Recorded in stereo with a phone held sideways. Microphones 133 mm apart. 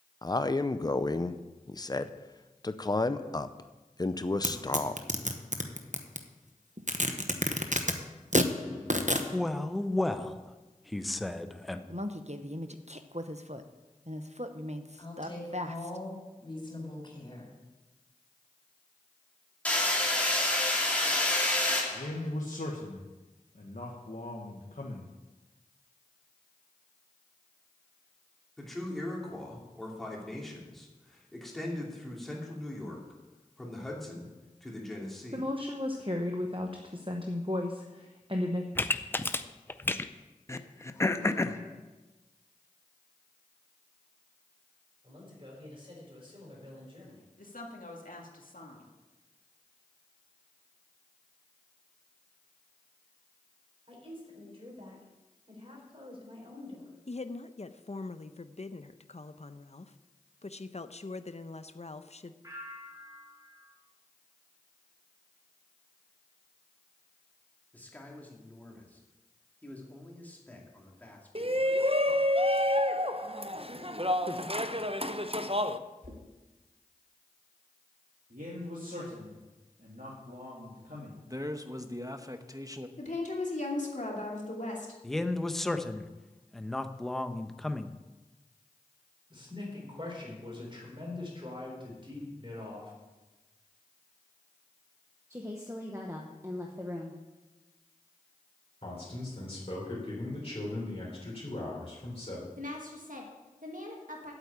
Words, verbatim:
I am going, he said, to climb up into a star. Well, well, he said, and the monkey gave the image a kick with his foot, and his foot remained stuck fast. I'll take all reasonable care. Wind was certain, and not long coming. The true Iroquois, or Five Nations, extended through central New York, from the Hudson to the Genesee. The motion was carried without dissenting voice, and in a A month ago, he had assented to a similar bill in Germany. It is something I was asked to sign. I instantly drew back and half closed my own door. He had not yet formally forbidden her to call upon Ralph, but she felt sure that unless Ralph should... The sky was enormous. He was only a speck on the vast... The end was certain, and not long coming. Theirs was the affectation of... The painter was a young scrub out of the west. The end was certain, and not long in coming. The snick in question was a tremendous drive to deep mid-off. She hastily got up and left the room. Constance then spoke of giving the children the extra two hours from seven. The master said, the man of upright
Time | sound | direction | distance
0.2 | a man speaking | 30° left (ahead or behind) | 0.5 m
4.4 | tearing paper | 60° right (ahead or behind) | 0.9 m
9.3 | a man speaking | centre (ahead or behind) | 0.7 m
11.9 | a woman speaking | 50° right (ahead or behind) | 0.8 m
15.0 | a woman speaking | 35° left (ahead or behind) | 5 m
19.6 | hammering | 10° left (ahead or behind) | 2.5 m
21.9 | a man speaking | 65° left (ahead or behind) | 1.4 m
28.6 | a man speaking | centre (ahead or behind) | 3 m
35.3 | a woman speaking | 40° right (ahead or behind) | 0.9 m
38.8 | a pop | 15° left (ahead or behind) | 0.5 m
40.5 | throat clearing | 20° left (ahead or behind) | 0.6 m
45.0 | a man speaking | 40° right (ahead or behind) | 5 m
47.4 | a woman speaking | 75° left (ahead or behind) | 2 m
53.9 | a woman speaking | 40° right (ahead or behind) | 4 m
57.1 | a woman speaking | 50° left (ahead or behind) | 0.6 m
62.4 | a bell | 25° right (ahead or behind) | 2.0 m
67.7 | a man speaking | 10° left (ahead or behind) | 2.5 m
71.3 | a shout | 45° right (ahead or behind) | 0.6 m
76.0 | knocking | 70° right (ahead or behind) | 2.5 m
78.3 | a man speaking | 75° right (ahead or behind) | 2.5 m
81.3 | a man speaking | 25° right (ahead or behind) | 0.9 m
83.0 | a woman speaking | 60° left (ahead or behind) | 2.5 m
85.0 | a man speaking | 5° left (ahead or behind) | 0.7 m
89.3 | a man speaking | 35° right (ahead or behind) | 4 m
95.3 | a woman speaking | 20° right (ahead or behind) | 1.1 m
98.8 | a man speaking | 45° left (ahead or behind) | 3.5 m
102.6 | a woman speaking | 70° right (ahead or behind) | 1.9 m